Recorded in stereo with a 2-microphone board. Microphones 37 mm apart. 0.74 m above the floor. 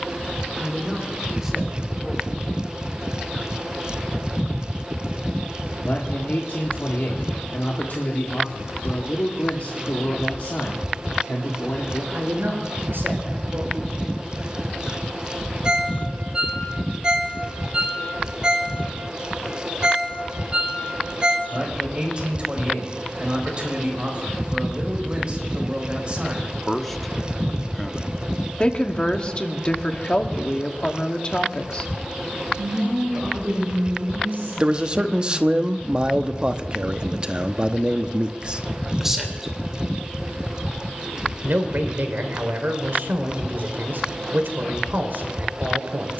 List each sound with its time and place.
0.6 s a woman speaking: 30° right (ahead or behind), 3.5 m; by 2.6 s 30° left (ahead or behind), 2.5 m
5.8 s a man speaking: 60° left (ahead or behind), 1.8 m
12.1 s a woman speaking: 75° right (ahead or behind), 8 m
15.7 s a ringtone: 30° right (ahead or behind), 2.5 m
21.5 s a man speaking: 30° right (ahead or behind), 4 m
26.7 s a man speaking: 5° left (ahead or behind), 1.0 m
28.6 s a woman speaking: 30° left (ahead or behind), 1.5 m
32.6 s a woman speaking: 55° right (ahead or behind), 6.5 m
34.6 s a man speaking: 25° right (ahead or behind), 0.8 m
39.0 s a man speaking: 10° right (ahead or behind), 2.5 m
41.4 s a man speaking: 65° right (ahead or behind), 2 m